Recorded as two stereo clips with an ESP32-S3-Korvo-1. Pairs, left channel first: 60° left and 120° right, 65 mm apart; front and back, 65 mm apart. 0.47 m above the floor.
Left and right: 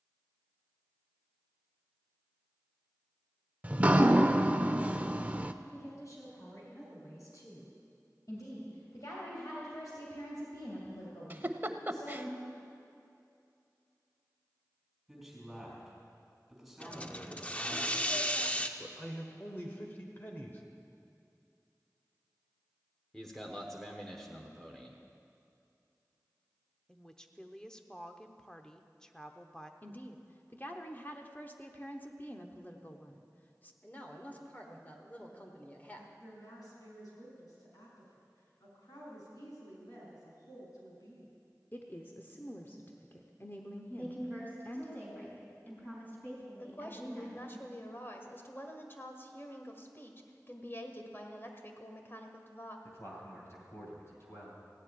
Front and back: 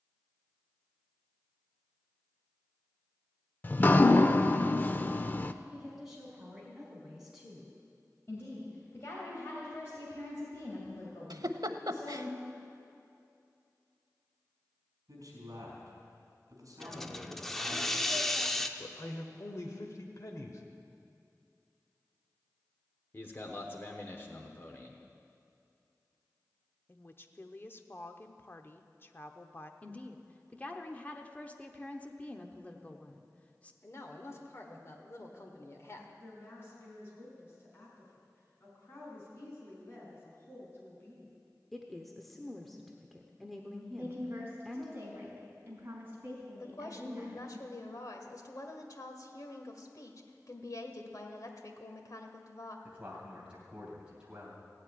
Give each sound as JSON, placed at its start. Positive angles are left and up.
{"t": 3.6, "sound": "dripping", "azimuth_deg": -55, "distance_m": 0.5}
{"t": 5.7, "sound": "a woman speaking", "azimuth_deg": 95, "distance_m": 5.0}
{"t": 8.3, "sound": "a woman speaking", "azimuth_deg": 45, "distance_m": 2.5}
{"t": 11.3, "sound": "a giggle", "azimuth_deg": 180, "distance_m": 0.7}
{"t": 15.1, "sound": "a man speaking", "azimuth_deg": 150, "distance_m": 4.5}
{"t": 16.8, "sound": "a hiss", "azimuth_deg": 75, "distance_m": 0.6}
{"t": 18.8, "sound": "a man speaking", "azimuth_deg": 10, "distance_m": 1.3}
{"t": 23.1, "sound": "a man speaking", "azimuth_deg": -15, "distance_m": 1.1}
{"t": 26.9, "sound": "a woman speaking", "azimuth_deg": -10, "distance_m": 0.8}
{"t": 29.8, "sound": "a woman speaking", "azimuth_deg": 45, "distance_m": 1.0}
{"t": 33.8, "sound": "a man speaking", "azimuth_deg": 10, "distance_m": 1.6}
{"t": 36.2, "sound": "a woman speaking", "azimuth_deg": 50, "distance_m": 5.0}
{"t": 41.7, "sound": "a woman speaking", "azimuth_deg": 85, "distance_m": 0.9}
{"t": 44.0, "sound": "a woman speaking", "azimuth_deg": 125, "distance_m": 4.5}
{"t": 46.6, "sound": "a woman speaking", "azimuth_deg": 10, "distance_m": 1.5}
{"t": 52.9, "sound": "a man speaking", "azimuth_deg": 105, "distance_m": 2.5}